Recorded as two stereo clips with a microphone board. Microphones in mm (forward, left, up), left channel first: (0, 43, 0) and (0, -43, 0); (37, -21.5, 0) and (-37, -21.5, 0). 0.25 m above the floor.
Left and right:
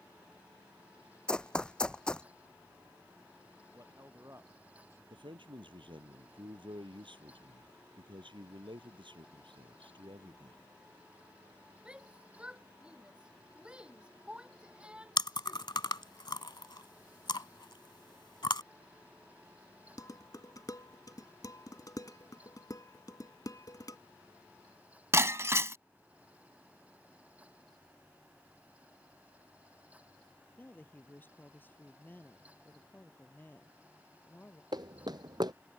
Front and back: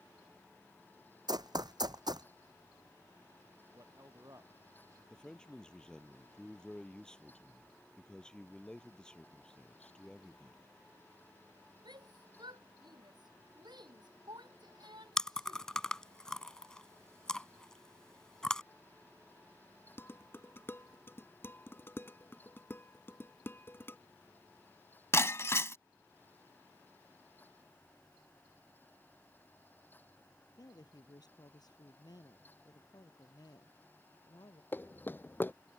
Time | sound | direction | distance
1.3 | running footsteps | 170° left | ?
3.7 | a man speaking | 145° right | ?
5.1 | a man speaking | 80° right | ?
11.8 | a shout | 170° right | ?
15.2 | chewing | 80° left | ?
20.0 | dishes clattering | 55° left | ?
25.1 | breaking glass | 40° right | ?
30.6 | a woman speaking | 25° left | ?
34.7 | running footsteps | 60° right | ?